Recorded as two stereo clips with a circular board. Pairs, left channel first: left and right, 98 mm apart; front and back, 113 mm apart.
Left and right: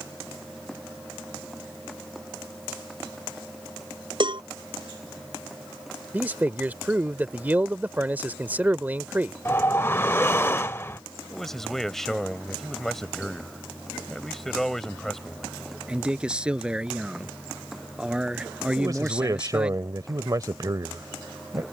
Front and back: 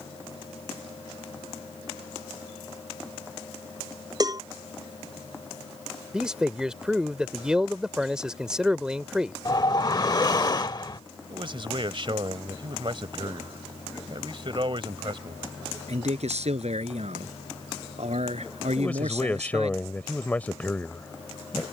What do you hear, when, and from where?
4.2 s a cowbell: 125° right
6.1 s a man speaking: 110° right
9.4 s a whoosh: 35° left
11.3 s a man speaking: 175° left
15.9 s a man speaking: 170° right
18.8 s a man speaking: 70° right